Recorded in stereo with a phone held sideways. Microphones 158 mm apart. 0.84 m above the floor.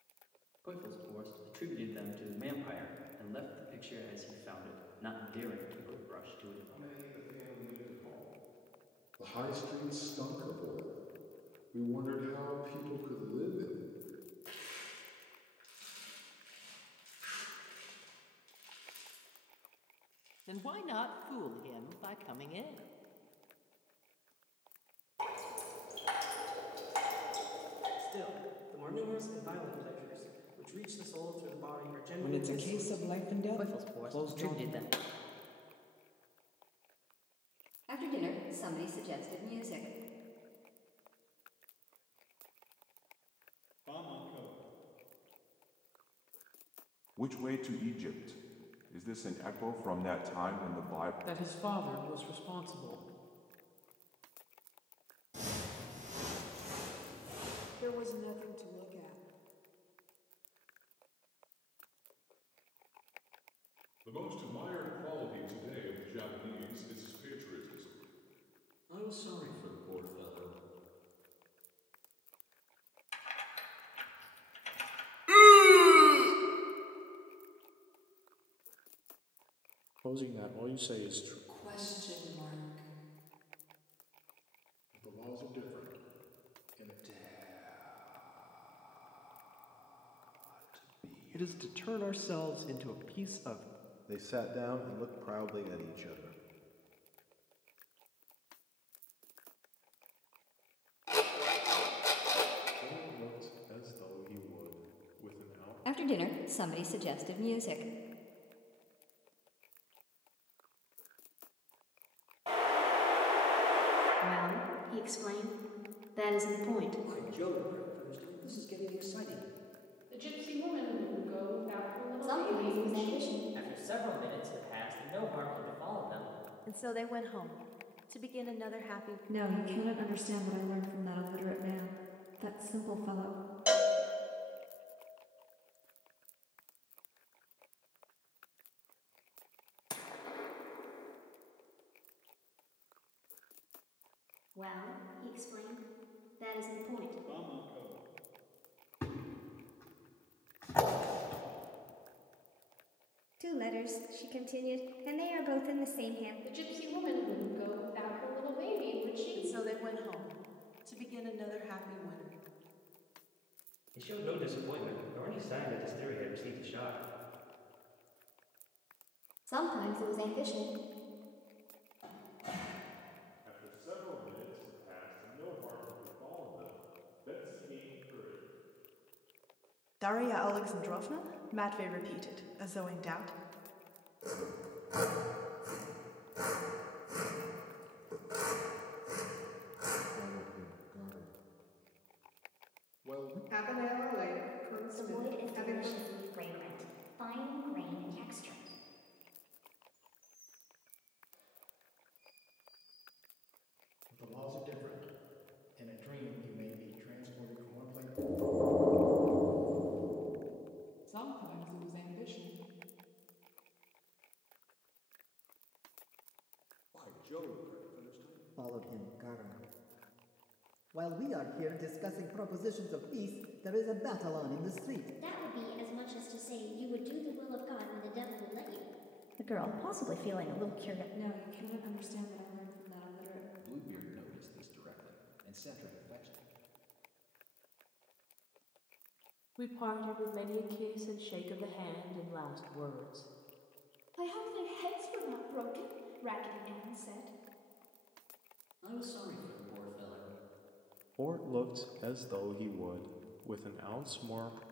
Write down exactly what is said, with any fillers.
Put was forced attributed them to the vampire and left the picture as he found it, not daring to put brush to it. How many of the family lived at home? The high street stunk of oil. We wondered how people could live in it. Then why not fool him by coming in? Still, the more numerous and violent pleasures which reach the soul through the body are generally... When it's a case of life and death, close attributed them. After dinner, somebody suggested music. Which way to Egypt? Is this an echo from that time in the Bible? That his father was responsible. There was nothing to look at. The most admired quality today of the Japanese is his patriotism. I was sorry for the poor fellow. Supposing that all you say is true. Question mark. The laws are different. It is to turn ourselves into a piece of... They sat down and looked proudly at each other. He looked as though he would, with an out... After dinner, somebody suggested music. Well, he explained, that isn't the point. By Jove, this is getting exciting. The gypsy woman will go after a little Some baby. After several minutes had passed, no harm had befallen them. And so they went home, to begin another happy... No, you cannot understand what I learned from that illiterate man. That simple fellow. Well, he explained, that isn't the point. Two letters, she continued, and they are both in the same hand. The gypsy woman wouldn't go without her little baby, would she? And so they went home, to begin another happy winter. He showed no disappointment, nor any sign that his theory had received a shock. Sometimes it was ambition. After several minutes had passed and no harm had befallen them, Betsy gained courage. Daria Alexandrovna? Matvey repeated, as though in doubt. Well, half an hour later, the wood is deliciously fragrant, fine grain in texture. The laws are different. In a dream, you may be transported from one place to another. Sometimes it was ambition. By Jove, followed him, Garan. While we are here discussing propositions of peace, there is a battle on in the street. That would be as much as to say you would do the will of God when the devil would let you. The girl, possibly feeling a little curious. No, you cannot understand what I learned from that illiterate. Bluebeard noticed this directly, and sent her to fetch them. We parted with many a kiss and shake of the hand and last words. I hope their heads were not broken, Raggedy Ann said. I was sorry for the poor fellow. Fort looked as though he would, with an ounce more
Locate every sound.
0.6 s a man speaking: 15° right (ahead or behind), 2.0 m
6.7 s a man speaking: 30° right (ahead or behind), 4 m
9.2 s a man speaking: 70° right (ahead or behind), 2.5 m
14.5 s crushing: 90° right, 2 m
20.5 s a woman speaking: 50° left (ahead or behind), 0.5 m
25.2 s dripping: 45° right (ahead or behind), 2.5 m
28.0 s a man speaking: 20° right (ahead or behind), 2 m
32.2 s a woman speaking: 45° left (ahead or behind), 0.8 m
33.6 s a man speaking: centre (ahead or behind), 0.7 m
34.9 s a pop: 65° left (ahead or behind), 0.7 m
37.9 s a woman speaking: 40° right (ahead or behind), 1.5 m
43.9 s a man speaking: 65° left (ahead or behind), 1.6 m
47.2 s a man speaking: centre (ahead or behind), 0.6 m
51.2 s a woman speaking: 15° left (ahead or behind), 0.9 m
55.3 s footsteps: 55° right (ahead or behind), 1.5 m; by 57.7 s 30° right (ahead or behind), 3 m
57.8 s a woman speaking: 50° left (ahead or behind), 0.8 m
64.0 s a man speaking: 10° right (ahead or behind), 4 m
68.9 s a man speaking: 75° right (ahead or behind), 2 m
73.1 s keys jangling: 50° left (ahead or behind), 0.7 m
75.3 s a scream: 10° right (ahead or behind), 0.8 m
80.0 s a man speaking: 35° right (ahead or behind), 0.6 m
81.5 s a woman speaking: 5° left (ahead or behind), 2.5 m
84.9 s a man speaking: 60° left (ahead or behind), 2 m
87.0 s whispering: 5° right (ahead or behind), 0.6 m
91.3 s a man speaking: 10° left (ahead or behind), 0.5 m
94.1 s a man speaking: 20° right (ahead or behind), 0.7 m
101.1 s an alarm clock: 20° left (ahead or behind), 0.9 m
102.8 s a man speaking: 65° left (ahead or behind), 1.4 m
105.8 s a woman speaking: 40° left (ahead or behind), 0.6 m
112.5 s an explosion: 45° right (ahead or behind), 4.5 m
114.2 s a woman speaking: centre (ahead or behind), 1.6 m
117.0 s a man speaking: 65° left (ahead or behind), 2 m
120.1 s a woman speaking: 70° right (ahead or behind), 4.5 m
122.2 s a woman speaking: 30° right (ahead or behind), 3 m
123.5 s a man speaking: 25° right (ahead or behind), 3 m
126.7 s a woman speaking: 10° left (ahead or behind), 0.7 m
129.3 s a woman speaking: 55° right (ahead or behind), 0.8 m
133.7 s a cowbell: 10° right (ahead or behind), 0.8 m
139.9 s a gunshot: 30° left (ahead or behind), 0.7 m
144.6 s a woman speaking: 50° right (ahead or behind), 1.6 m
147.3 s a man speaking: 15° right (ahead or behind), 1.8 m
149.0 s a thud: 15° left (ahead or behind), 1.5 m
153.4 s a woman speaking: 70° right (ahead or behind), 0.8 m
156.4 s a woman speaking: 75° left (ahead or behind), 3 m
159.3 s a woman speaking: centre (ahead or behind), 1.9 m
163.9 s a man speaking: 85° right, 3 m
169.5 s a woman speaking: 20° left (ahead or behind), 1.6 m
172.0 s a cupboard door: 40° left (ahead or behind), 3.5 m
173.4 s a man speaking: 35° right (ahead or behind), 2 m
180.0 s a woman speaking: centre (ahead or behind), 0.8 m
184.2 s sawing: 25° right (ahead or behind), 1.3 m
190.2 s a man speaking: 5° right (ahead or behind), 0.9 m
193.5 s a woman speaking: 75° left (ahead or behind), 3 m
195.0 s a woman speaking: 65° right (ahead or behind), 3 m
198.7 s a squeak: 75° right (ahead or behind), 4.5 m
204.1 s a man speaking: 80° right, 4 m
208.2 s knocking: 15° right (ahead or behind), 3 m
211.1 s a woman speaking: 50° left (ahead or behind), 1.2 m
216.9 s a man speaking: 35° left (ahead or behind), 1.3 m
218.6 s a man speaking: 20° right (ahead or behind), 0.6 m
225.2 s a woman speaking: 55° left (ahead or behind), 1.7 m
229.4 s a woman speaking: 15° left (ahead or behind), 0.7 m
231.1 s a woman speaking: 55° left (ahead or behind), 1.6 m
233.6 s a man speaking: 40° right (ahead or behind), 1.2 m
239.6 s a woman speaking: 30° left (ahead or behind), 0.8 m
244.2 s a woman speaking: 40° right (ahead or behind), 1.8 m
248.8 s a man speaking: 60° right (ahead or behind), 2 m
251.2 s a man speaking: 30° right (ahead or behind), 0.6 m